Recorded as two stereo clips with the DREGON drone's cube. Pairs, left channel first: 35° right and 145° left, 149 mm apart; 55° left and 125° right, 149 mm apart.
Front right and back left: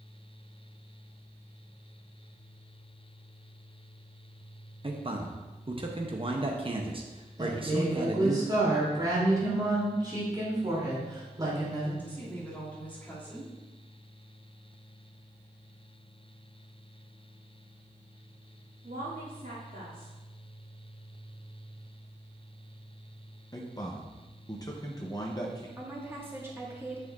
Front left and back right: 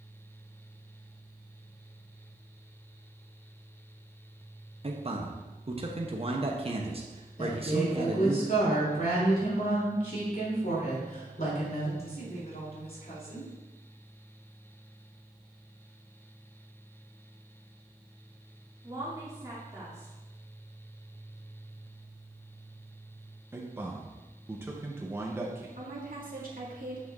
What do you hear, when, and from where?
4.8 s a man speaking: 165° right, 0.8 m
7.4 s a woman speaking: 80° left, 3 m
12.0 s a woman speaking: 45° left, 2.5 m
18.8 s a woman speaking: 170° left, 2.5 m
23.5 s a man speaking: 65° right, 0.7 m
25.8 s a woman speaking: 140° right, 1.8 m